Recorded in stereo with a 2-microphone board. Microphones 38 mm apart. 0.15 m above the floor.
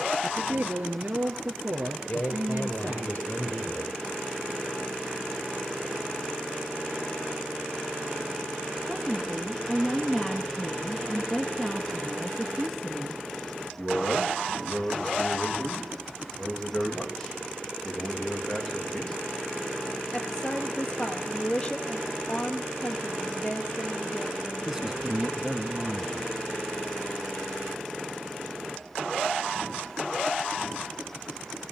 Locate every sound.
0.2 s a man speaking: 45° right (ahead or behind), 3 m
2.1 s a man speaking: 45° left (ahead or behind), 3 m
8.9 s a woman speaking: centre (ahead or behind), 1.9 m
13.8 s a man speaking: 5° left (ahead or behind), 6.5 m
20.1 s a woman speaking: 15° left (ahead or behind), 3 m
24.6 s a man speaking: 15° right (ahead or behind), 1.2 m